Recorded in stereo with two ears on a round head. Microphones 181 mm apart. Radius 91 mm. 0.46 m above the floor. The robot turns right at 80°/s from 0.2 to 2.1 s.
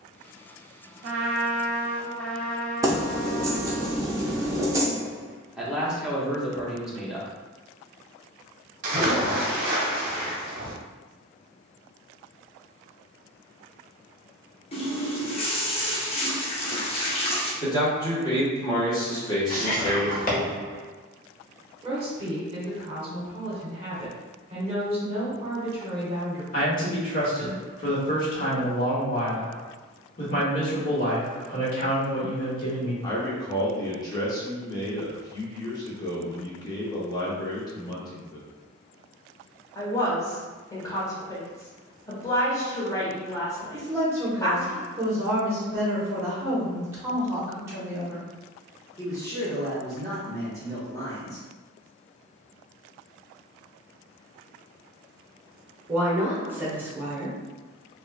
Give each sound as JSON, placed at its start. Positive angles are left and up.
{"t": 1.0, "sound": "a trumpet", "azimuth_deg": -80, "distance_m": 0.6}
{"t": 2.8, "sound": "keys jangling", "side_deg": -15, "distance_m": 0.6}
{"t": 5.6, "sound": "a man speaking", "side_deg": -5, "distance_m": 0.7}
{"t": 8.8, "sound": "a splash", "side_deg": -40, "distance_m": 0.8}
{"t": 14.7, "sound": "a running tap", "side_deg": 30, "distance_m": 0.6}
{"t": 17.6, "sound": "a man speaking", "side_deg": 20, "distance_m": 1.1}
{"t": 19.5, "sound": "whispering", "side_deg": 40, "distance_m": 1.0}
{"t": 21.8, "sound": "a woman speaking", "side_deg": -25, "distance_m": 1.1}
{"t": 26.5, "sound": "a man speaking", "side_deg": 45, "distance_m": 1.1}
{"t": 33.0, "sound": "a man speaking", "side_deg": 20, "distance_m": 0.7}
{"t": 39.8, "sound": "a woman speaking", "side_deg": 15, "distance_m": 1.1}
{"t": 43.7, "sound": "a woman speaking", "side_deg": -15, "distance_m": 1.1}
{"t": 49.0, "sound": "a man speaking", "side_deg": 15, "distance_m": 1.0}
{"t": 55.9, "sound": "a woman speaking", "side_deg": -10, "distance_m": 1.1}